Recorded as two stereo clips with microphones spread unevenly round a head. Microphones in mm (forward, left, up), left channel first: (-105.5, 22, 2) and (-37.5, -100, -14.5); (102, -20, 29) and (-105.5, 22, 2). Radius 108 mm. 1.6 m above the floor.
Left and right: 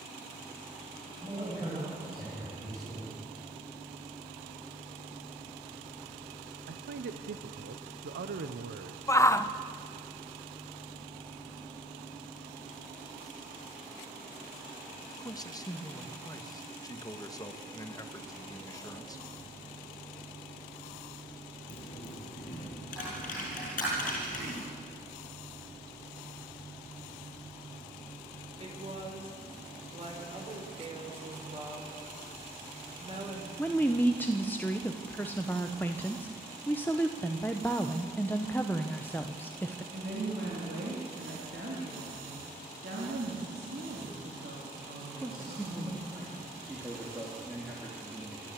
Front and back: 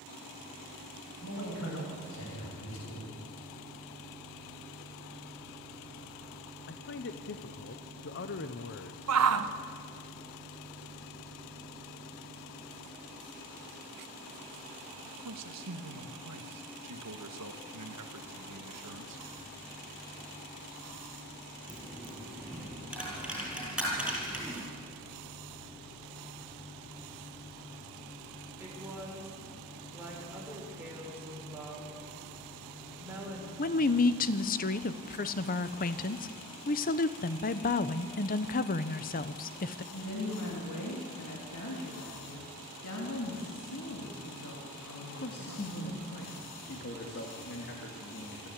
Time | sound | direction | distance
1.2 | a man speaking | 15° left | 7.5 m
6.7 | a man speaking | 50° right | 0.8 m
9.1 | a shout | 175° right | 1.2 m
15.0 | a man speaking | straight behind | 1.7 m
21.7 | a dropped coin | 80° left | 5.5 m
28.6 | a woman speaking | 110° right | 5.5 m
33.6 | a woman speaking | 40° left | 0.8 m
39.9 | a woman speaking | 20° right | 3 m
45.0 | a man speaking | 30° left | 2.5 m